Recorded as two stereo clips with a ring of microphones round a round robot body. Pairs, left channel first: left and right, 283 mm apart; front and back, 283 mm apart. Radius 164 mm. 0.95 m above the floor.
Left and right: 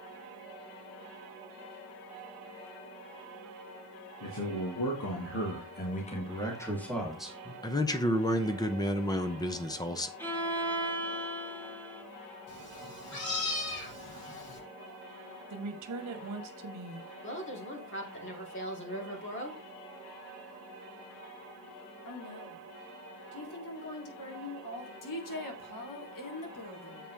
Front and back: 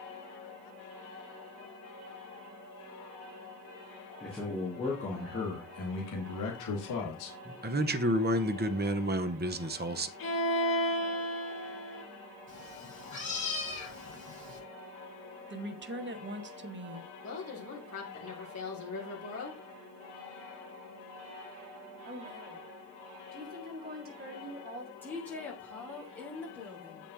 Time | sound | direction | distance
4.2 | a man speaking | 90° left | 2.5 m
7.6 | a man speaking | 160° left | 0.7 m
10.2 | a violin | 10° left | 3.5 m
12.5 | a cat meowing | 65° left | 6.5 m
15.5 | a woman speaking | 130° right | 1.2 m
17.2 | a woman speaking | 45° left | 3 m
22.1 | a woman speaking | 120° left | 2.5 m
25.0 | a woman speaking | 85° left | 2.5 m